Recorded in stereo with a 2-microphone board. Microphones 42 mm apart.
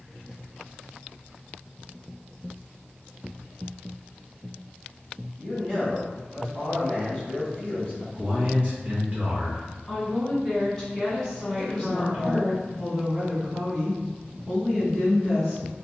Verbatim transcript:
You know what our man's real feelings like. Quiet and dark. I'm going there to get a sight. It was not dark, although rather cloudy. Only a dim dusk.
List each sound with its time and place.
5.4 s a man speaking: 25° left (ahead or behind), 1.1 m
8.1 s a man speaking: 25° right (ahead or behind), 1.8 m
9.9 s a woman speaking: 15° left (ahead or behind), 1.1 m
11.6 s a woman speaking: centre (ahead or behind), 1.2 m